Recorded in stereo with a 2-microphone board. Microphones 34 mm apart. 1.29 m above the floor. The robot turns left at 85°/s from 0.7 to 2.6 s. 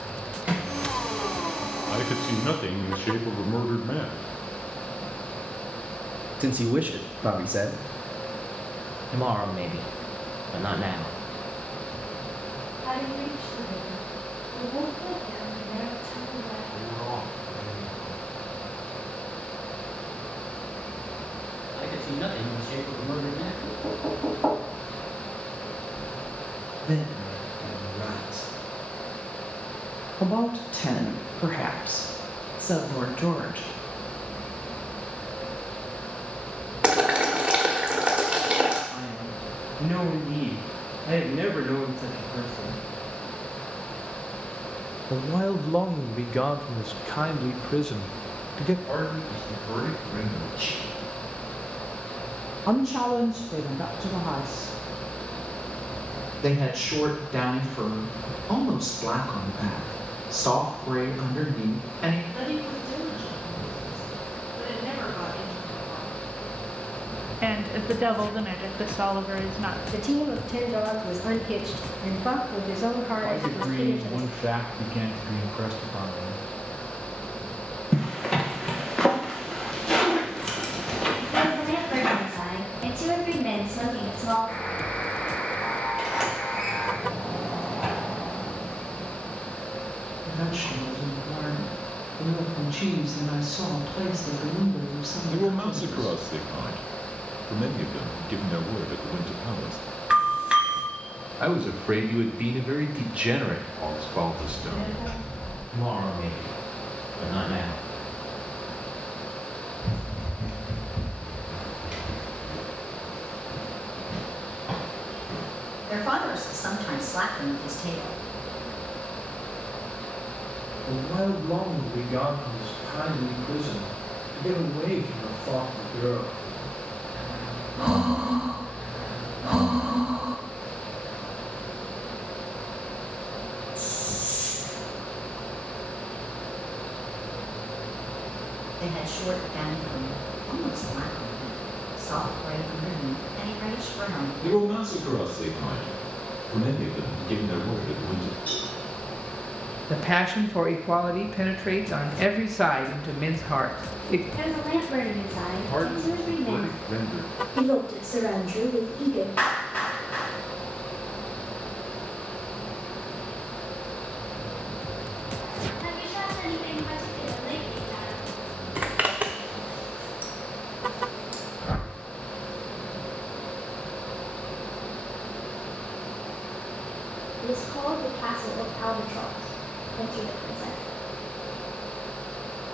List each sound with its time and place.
0.5 s a microwave: 40° right (ahead or behind), 1.8 m
1.9 s a man speaking: 175° left, 0.8 m; by 4.2 s 115° left, 0.8 m
6.4 s a man speaking: 45° right (ahead or behind), 0.7 m
9.1 s a man speaking: 35° right (ahead or behind), 0.7 m
12.8 s a woman speaking: 35° left (ahead or behind), 3 m
16.7 s a man speaking: 15° right (ahead or behind), 3.5 m
21.8 s a man speaking: 40° left (ahead or behind), 1.9 m
23.6 s knocking: 20° right (ahead or behind), 2.5 m
26.8 s a man speaking: 15° right (ahead or behind), 2.5 m
30.2 s a woman speaking: 50° left (ahead or behind), 1.0 m
36.8 s boiling: 35° right (ahead or behind), 1.2 m
38.9 s a man speaking: 5° left (ahead or behind), 1.2 m
45.1 s a man speaking: 20° left (ahead or behind), 0.5 m
48.9 s a man speaking: 45° left (ahead or behind), 3.5 m
50.5 s whispering: 40° left (ahead or behind), 3 m
52.7 s a woman speaking: centre (ahead or behind), 0.7 m
56.4 s a woman speaking: 10° left (ahead or behind), 2.5 m
62.3 s a woman speaking: centre (ahead or behind), 2.5 m
67.4 s a woman speaking: 35° right (ahead or behind), 0.6 m
69.9 s a woman speaking: 10° right (ahead or behind), 1.2 m
73.2 s a man speaking: 20° right (ahead or behind), 0.8 m
77.9 s a zipper: 20° left (ahead or behind), 1.1 m
81.3 s a woman speaking: 25° left (ahead or behind), 4 m
84.5 s a buzzer: 55° left (ahead or behind), 1.2 m
86.0 s a sliding door: 5° right (ahead or behind), 4 m
90.2 s a woman speaking: centre (ahead or behind), 2 m
95.3 s a man speaking: 25° right (ahead or behind), 0.8 m
100.1 s a doorbell: 30° right (ahead or behind), 1.6 m
101.4 s a man speaking: 35° right (ahead or behind), 1.0 m
104.4 s a child speaking: 60° left (ahead or behind), 2.5 m
105.7 s a man speaking: 20° left (ahead or behind), 4 m
109.8 s running footsteps: 30° right (ahead or behind), 1.7 m; by 115.5 s 5° left (ahead or behind), 2.5 m
115.9 s a woman speaking: 5° right (ahead or behind), 3.5 m
120.9 s a man speaking: 5° left (ahead or behind), 2 m
127.1 s breathing: 25° right (ahead or behind), 0.6 m
133.8 s a hiss: 45° left (ahead or behind), 1.7 m
138.8 s a woman speaking: 5° right (ahead or behind), 4 m
144.4 s a man speaking: centre (ahead or behind), 3.5 m
148.5 s a cowbell: 50° left (ahead or behind), 3 m
149.9 s a man speaking: 5° left (ahead or behind), 0.7 m
154.3 s a woman speaking: 40° left (ahead or behind), 1.5 m
155.7 s a man speaking: 65° left (ahead or behind), 1.1 m
157.6 s a woman speaking: 5° left (ahead or behind), 4.5 m
159.4 s a clap: 50° left (ahead or behind), 2 m
165.8 s a woman speaking: 70° left (ahead or behind), 2.5 m
168.8 s a zipper: 50° right (ahead or behind), 0.8 m
171.6 s a whoosh: 45° left (ahead or behind), 3.5 m
177.4 s a woman speaking: 70° left (ahead or behind), 1.1 m